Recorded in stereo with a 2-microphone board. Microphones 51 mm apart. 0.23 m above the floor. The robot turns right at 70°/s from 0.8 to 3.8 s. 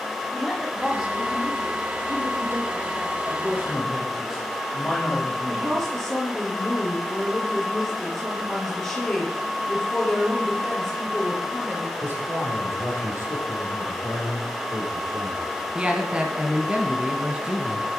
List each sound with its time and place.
0.3 s a woman speaking: 160° left, 7 m; by 3.2 s 30° right, 7 m
3.3 s a man speaking: 45° right, 7.5 m; by 5.8 s 5° right, 7.5 m
5.5 s a woman speaking: 5° left (ahead or behind), 5 m
12.0 s a man speaking: 55° right (ahead or behind), 6.5 m
15.8 s a man speaking: 20° right (ahead or behind), 1.7 m